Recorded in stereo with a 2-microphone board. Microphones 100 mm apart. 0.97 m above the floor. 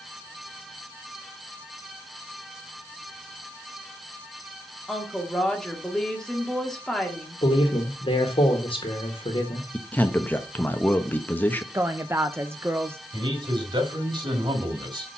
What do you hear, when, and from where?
4.9 s a woman speaking: 5° left (ahead or behind), 1.8 m
7.4 s a man speaking: 60° left (ahead or behind), 1.5 m
9.7 s a man speaking: 20° left (ahead or behind), 0.9 m
11.7 s a woman speaking: 25° right (ahead or behind), 0.5 m
13.1 s a man speaking: 55° right (ahead or behind), 2.5 m